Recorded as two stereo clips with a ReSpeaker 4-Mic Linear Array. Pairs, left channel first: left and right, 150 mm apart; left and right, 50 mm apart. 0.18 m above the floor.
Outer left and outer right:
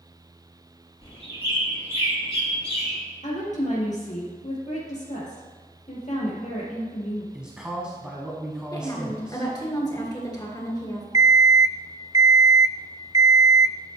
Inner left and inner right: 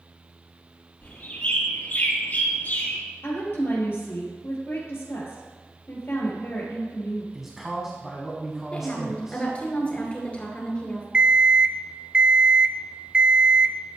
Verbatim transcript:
I went to my new seat with great disgust and found it very inconvenient. It is caused by what we call a stimulus. About two months after the talk on the Kiev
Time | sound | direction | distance
1.0 | a bird | 40° left (ahead or behind) | 3.5 m
3.2 | a woman speaking | 55° left (ahead or behind) | 3.5 m
7.3 | a man speaking | 5° right (ahead or behind) | 1.3 m
8.7 | a woman speaking | 25° left (ahead or behind) | 3 m
11.1 | an alarm clock | 25° right (ahead or behind) | 0.5 m